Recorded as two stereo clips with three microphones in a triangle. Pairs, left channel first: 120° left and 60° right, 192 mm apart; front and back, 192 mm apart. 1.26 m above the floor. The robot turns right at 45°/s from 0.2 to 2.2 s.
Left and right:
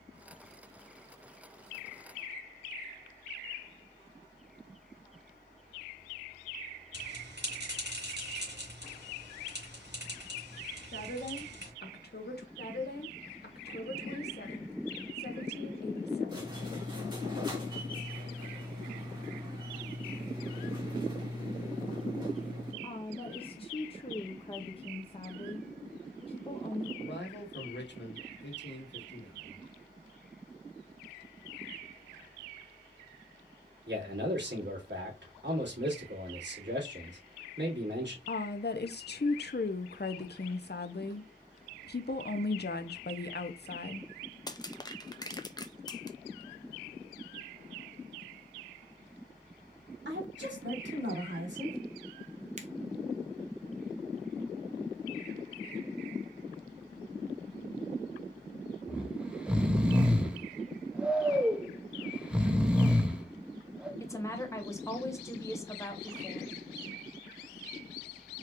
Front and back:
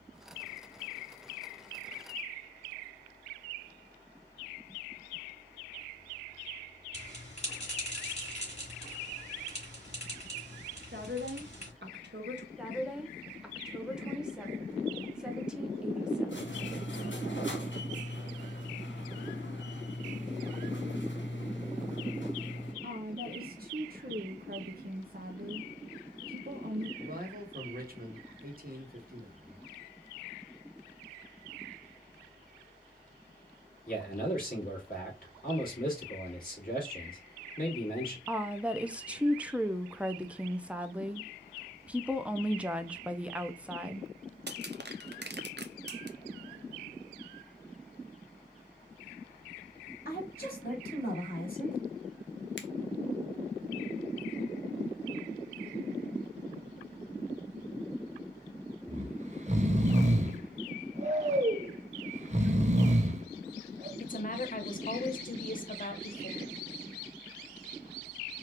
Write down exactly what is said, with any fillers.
Saturday, October Saturday, October twenty-seventh, seventeen eighty-seven. Oh, that is too true, cried the king sadly. People only arrival from Richmond, eighteen fifty-nine. Yet another singular fact, almost mystical in its suggestions, may be mentioned. Ah, that is too true, cried the king sadly. People only judge by the outside. I have just learned to love a hyacinth. It's a matter I was always dubious about before.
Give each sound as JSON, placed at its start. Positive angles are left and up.
{"t": 6.9, "sound": "a bell", "azimuth_deg": -50, "distance_m": 2.5}
{"t": 10.9, "sound": "a woman speaking", "azimuth_deg": 155, "distance_m": 1.2}
{"t": 12.6, "sound": "a woman speaking", "azimuth_deg": 95, "distance_m": 1.0}
{"t": 16.3, "sound": "a squeak", "azimuth_deg": 5, "distance_m": 1.3}
{"t": 22.8, "sound": "a woman speaking", "azimuth_deg": 175, "distance_m": 0.6}
{"t": 27.0, "sound": "a man speaking", "azimuth_deg": 140, "distance_m": 1.2}
{"t": 33.9, "sound": "a man speaking", "azimuth_deg": -40, "distance_m": 2.0}
{"t": 38.3, "sound": "a woman speaking", "azimuth_deg": 95, "distance_m": 0.5}
{"t": 44.5, "sound": "crushing", "azimuth_deg": -170, "distance_m": 0.5}
{"t": 50.0, "sound": "a woman speaking", "azimuth_deg": -40, "distance_m": 2.5}
{"t": 52.6, "sound": "a finger snap", "azimuth_deg": -10, "distance_m": 0.5}
{"t": 58.9, "sound": "snoring", "azimuth_deg": -145, "distance_m": 0.6}
{"t": 64.0, "sound": "a woman speaking", "azimuth_deg": 45, "distance_m": 0.8}